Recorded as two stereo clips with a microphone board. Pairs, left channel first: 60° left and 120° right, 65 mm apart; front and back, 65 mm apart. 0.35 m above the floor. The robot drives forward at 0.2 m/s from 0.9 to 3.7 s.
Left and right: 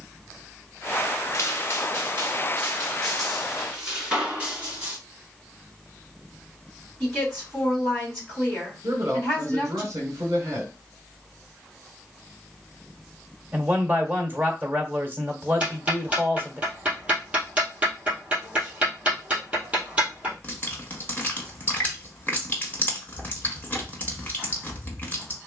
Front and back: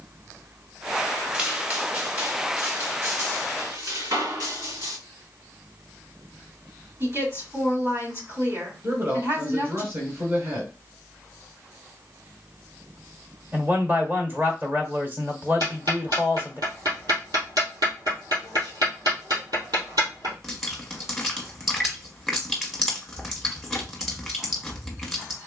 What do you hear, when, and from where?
1.3 s footsteps: 110° left, 1.9 m; by 5.0 s 175° left, 2 m
7.0 s a woman speaking: 145° left, 2.5 m
8.8 s a man speaking: 145° right, 1.5 m
13.5 s a man speaking: 145° right, 1.0 m
15.6 s ticking: 175° left, 2 m
20.4 s dripping: 95° left, 1.4 m